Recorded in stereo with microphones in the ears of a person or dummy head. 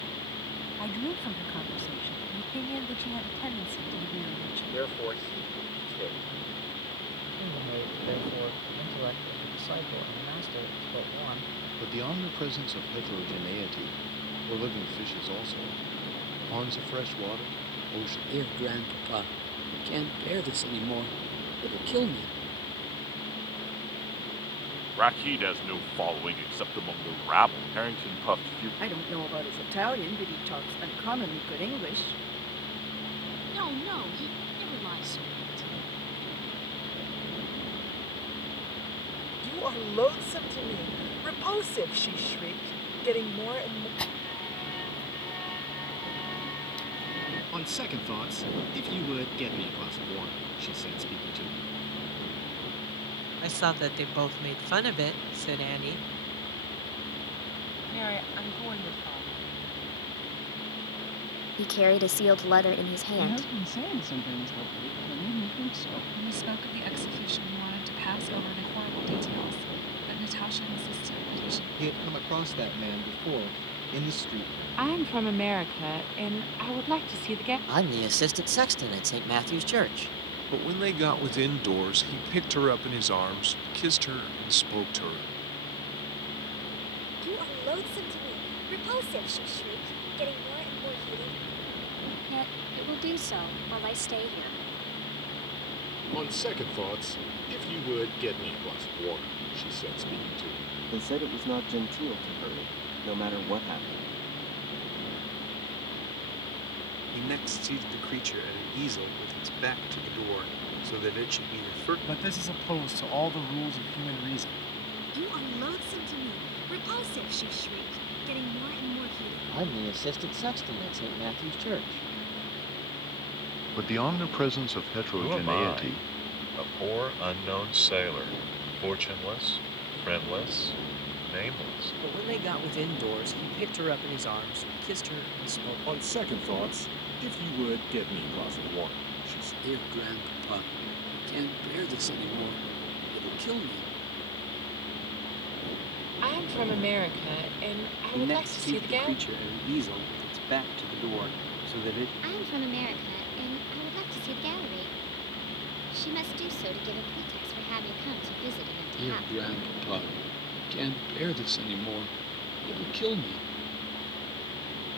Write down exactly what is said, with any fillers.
I drew from her conversation the opinion that she had a tendency to be religion. Therefore, he did. Therefore, intellect of the disciple and the master is but one. But the omnipresence of heterogeneity, or living fishes also, ponds of fresh water, ocean. Dear Grandpapa, I can't bear this anymore. It'll kill me. Rakheed has no following except among the rabble. Harrington puffed furiously. I don't know about his Italian, but he talks uncommonly good English. No, no, he never lies so much. You are loathsome to me. Repulsive, she shrieked, getting more and more... On second thoughts, if you would get me a glass of water, she said, speaking to me. I saw that they both made fun of it, said Annie. Mary, I'm going with Father. He carried a sealed letter in his hand. He has been saying some things lately, but it made me think so. He spoke of the execution and wanted to pass over the horrible details, but Natasha insisted that he should... He had come across that man before, in the street. I'm from America, and I would like to see the guy. I'm the assistant sexton at Saint Matthew's Church. But when they got within doors, he picked her up in his arms, kissed her, and spoke to her. You are loathsome to me. Repulsive, she shrieked, getting more and more heated. Yet, it will do so while I stay here. On second thoughts, if you would get me a glass of water, she said, speaking to me. They said it was not genteel to hurry, no matter what happened. He next seated the creature at an easel with its back to the door, so that it should be referred. But this is opposed to all the rules of human reason. You are loathsome to me. Repulsive, she shrieked, getting more and more heated. I'm the assistant sexton at Saint Matthew's Church. But the omnipresence of heterogeneity... A poor, unknown sailor, fortuneless, friendless, nameless. But when they got within doors, he picked her up in his arms, kissed her, and spoke. On second thoughts, if you would get me a glass of water, she said. Dear Grandpapa, I can't bear this anymore. It'll kill me. I'm from America, and I would like to see the gal. Creature at an easel with its back to the door, so that it... I'm from America, and I would like to see the gallery. She must do so to give a pretext for having come to visit an empty house. Dear Grandpapa, I can't bear this anymore. It will kill me.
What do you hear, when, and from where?
0.8 s a woman speaking: 10° left (ahead or behind)
4.7 s a man speaking: 20° left (ahead or behind)
7.4 s a man speaking: 65° right (ahead or behind)
11.8 s a man speaking: 25° right (ahead or behind)
18.3 s a man speaking: 35° right (ahead or behind)
25.0 s a man speaking: 5° right (ahead or behind)
28.8 s a woman speaking: 10° right (ahead or behind)
33.5 s a woman speaking: 25° right (ahead or behind)
39.4 s a woman speaking: 10° left (ahead or behind)
44.0 s an alarm: 5° left (ahead or behind)
47.5 s a man speaking: 5° right (ahead or behind)
53.4 s a woman speaking: 80° right
57.9 s a woman speaking: 15° left (ahead or behind)
61.6 s a woman speaking: 75° left (ahead or behind)
63.2 s a woman speaking: 20° left (ahead or behind)
66.2 s a woman speaking: 55° right (ahead or behind)
71.8 s a man speaking: 50° right (ahead or behind)
74.8 s a woman speaking: 5° right (ahead or behind)
77.7 s a man speaking: 70° right (ahead or behind)
80.5 s a man speaking: 60° right (ahead or behind)
87.2 s a woman speaking: 40° right (ahead or behind)
92.3 s a woman speaking: 85° right
96.2 s a man speaking: 5° left (ahead or behind)
100.9 s a man speaking: 25° right (ahead or behind)
107.1 s a man speaking: 85° right
112.1 s a man speaking: 20° left (ahead or behind)
115.1 s a woman speaking: 60° right (ahead or behind)
119.5 s a man speaking: 25° right (ahead or behind)
123.8 s a man speaking: 5° left (ahead or behind)
125.2 s a man speaking: 5° right (ahead or behind)
132.0 s a man speaking: 40° right (ahead or behind)
135.9 s a man speaking: 30° right (ahead or behind)
139.6 s a man speaking: 70° right (ahead or behind)
146.2 s a woman speaking: 40° right (ahead or behind)
148.1 s a man speaking: 30° right (ahead or behind)
152.2 s a woman speaking: 40° right (ahead or behind)
159.0 s a man speaking: 5° left (ahead or behind)